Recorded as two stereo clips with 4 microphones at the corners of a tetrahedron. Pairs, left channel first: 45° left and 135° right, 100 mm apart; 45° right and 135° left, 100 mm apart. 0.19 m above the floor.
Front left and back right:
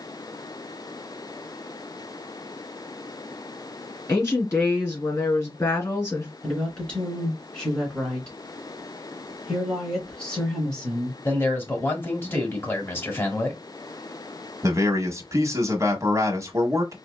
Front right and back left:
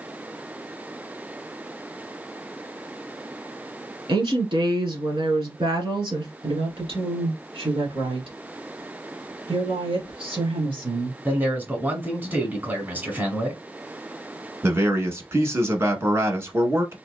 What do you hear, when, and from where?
4.1 s a woman speaking: 105° left, 2.5 m
6.4 s a woman speaking: 125° left, 2.5 m
11.2 s a man speaking: 85° left, 1.5 m
14.6 s a man speaking: 175° right, 1.3 m